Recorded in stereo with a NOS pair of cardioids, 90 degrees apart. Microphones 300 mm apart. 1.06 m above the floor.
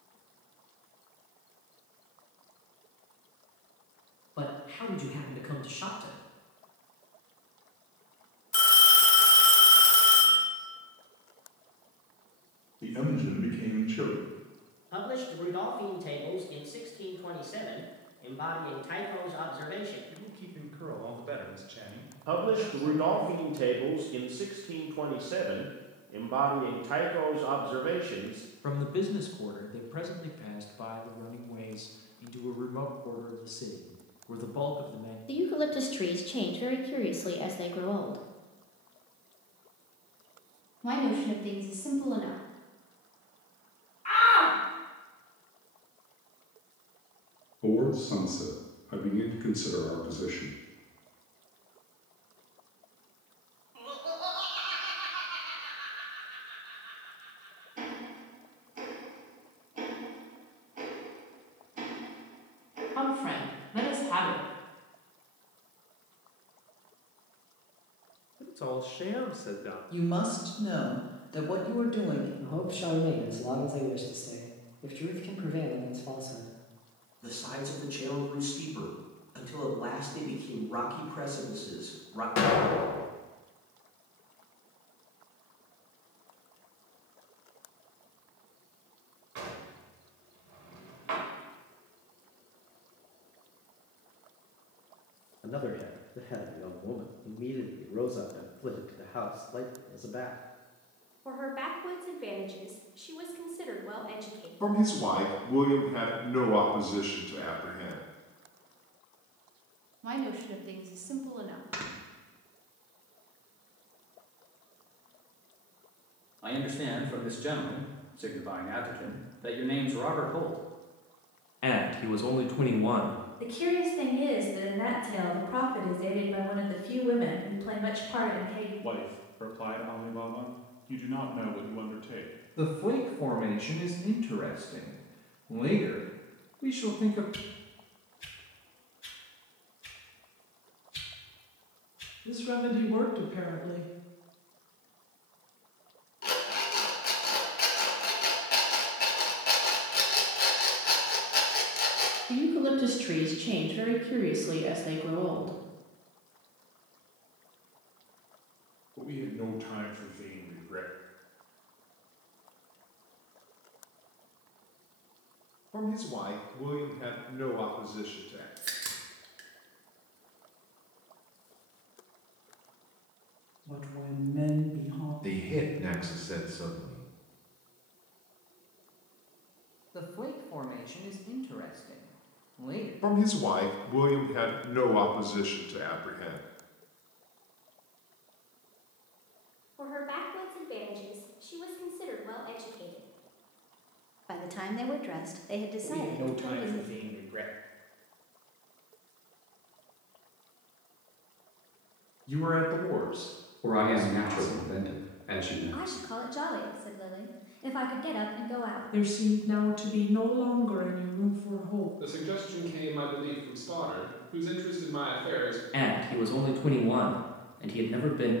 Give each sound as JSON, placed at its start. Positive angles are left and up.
{"t": 4.4, "sound": "a man speaking", "azimuth_deg": 60, "distance_m": 1.2}
{"t": 8.5, "sound": "a phone ringing", "azimuth_deg": 20, "distance_m": 1.4}
{"t": 12.8, "sound": "a man speaking", "azimuth_deg": 15, "distance_m": 1.1}
{"t": 14.9, "sound": "a man speaking", "azimuth_deg": 30, "distance_m": 1.1}
{"t": 20.1, "sound": "a man speaking", "azimuth_deg": -35, "distance_m": 0.9}
{"t": 22.3, "sound": "a man speaking", "azimuth_deg": -70, "distance_m": 0.5}
{"t": 28.6, "sound": "a man speaking", "azimuth_deg": 65, "distance_m": 0.7}
{"t": 35.3, "sound": "a woman speaking", "azimuth_deg": 20, "distance_m": 0.5}
{"t": 40.8, "sound": "a woman speaking", "azimuth_deg": 15, "distance_m": 1.5}
{"t": 44.0, "sound": "a shout", "azimuth_deg": 20, "distance_m": 1.4}
{"t": 47.6, "sound": "a man speaking", "azimuth_deg": 40, "distance_m": 0.9}
{"t": 53.8, "sound": "laughter", "azimuth_deg": -65, "distance_m": 0.8}
{"t": 57.8, "sound": "ticking", "azimuth_deg": -25, "distance_m": 0.5}
{"t": 63.0, "sound": "a woman speaking", "azimuth_deg": 5, "distance_m": 1.4}
{"t": 68.4, "sound": "a man speaking", "azimuth_deg": 35, "distance_m": 0.6}
{"t": 69.9, "sound": "a woman speaking", "azimuth_deg": 15, "distance_m": 0.9}
{"t": 72.4, "sound": "a man speaking", "azimuth_deg": 15, "distance_m": 1.0}
{"t": 77.2, "sound": "a man speaking", "azimuth_deg": 10, "distance_m": 1.4}
{"t": 82.4, "sound": "an explosion", "azimuth_deg": 55, "distance_m": 0.5}
{"t": 89.3, "sound": "a drawer", "azimuth_deg": -65, "distance_m": 1.0}
{"t": 95.4, "sound": "a man speaking", "azimuth_deg": 35, "distance_m": 0.5}
{"t": 101.2, "sound": "a woman speaking", "azimuth_deg": 0, "distance_m": 1.0}
{"t": 104.6, "sound": "a man speaking", "azimuth_deg": 10, "distance_m": 1.6}
{"t": 110.0, "sound": "a woman speaking", "azimuth_deg": -50, "distance_m": 0.7}
{"t": 111.7, "sound": "snoring", "azimuth_deg": -5, "distance_m": 0.7}
{"t": 116.4, "sound": "a man speaking", "azimuth_deg": -5, "distance_m": 1.2}
{"t": 121.6, "sound": "a man speaking", "azimuth_deg": 60, "distance_m": 0.7}
{"t": 123.4, "sound": "a woman speaking", "azimuth_deg": 70, "distance_m": 1.4}
{"t": 128.8, "sound": "a man speaking", "azimuth_deg": 20, "distance_m": 0.8}
{"t": 132.6, "sound": "a man speaking", "azimuth_deg": 30, "distance_m": 0.8}
{"t": 137.3, "sound": "a whoosh", "azimuth_deg": 35, "distance_m": 1.3}
{"t": 142.2, "sound": "a woman speaking", "azimuth_deg": 60, "distance_m": 1.2}
{"t": 146.2, "sound": "an alarm clock", "azimuth_deg": 30, "distance_m": 0.6}
{"t": 152.3, "sound": "a woman speaking", "azimuth_deg": -25, "distance_m": 1.0}
{"t": 159.0, "sound": "a man speaking", "azimuth_deg": 10, "distance_m": 0.8}
{"t": 165.7, "sound": "a man speaking", "azimuth_deg": 20, "distance_m": 0.5}
{"t": 168.6, "sound": "a crack", "azimuth_deg": -45, "distance_m": 0.7}
{"t": 173.7, "sound": "a woman speaking", "azimuth_deg": 25, "distance_m": 1.4}
{"t": 175.2, "sound": "a man speaking", "azimuth_deg": 5, "distance_m": 1.1}
{"t": 179.9, "sound": "a man speaking", "azimuth_deg": 15, "distance_m": 0.7}
{"t": 183.0, "sound": "a man speaking", "azimuth_deg": 60, "distance_m": 0.6}
{"t": 189.8, "sound": "a woman speaking", "azimuth_deg": 15, "distance_m": 1.2}
{"t": 194.3, "sound": "a woman speaking", "azimuth_deg": 0, "distance_m": 0.7}
{"t": 195.8, "sound": "a man speaking", "azimuth_deg": -20, "distance_m": 0.9}
{"t": 202.3, "sound": "a man speaking", "azimuth_deg": 15, "distance_m": 0.7}
{"t": 203.6, "sound": "a man speaking", "azimuth_deg": 35, "distance_m": 1.0}
{"t": 205.7, "sound": "a woman speaking", "azimuth_deg": 15, "distance_m": 0.7}
{"t": 208.9, "sound": "a woman speaking", "azimuth_deg": 55, "distance_m": 0.9}
{"t": 212.0, "sound": "a man speaking", "azimuth_deg": -50, "distance_m": 0.8}
{"t": 215.7, "sound": "a man speaking", "azimuth_deg": 35, "distance_m": 0.9}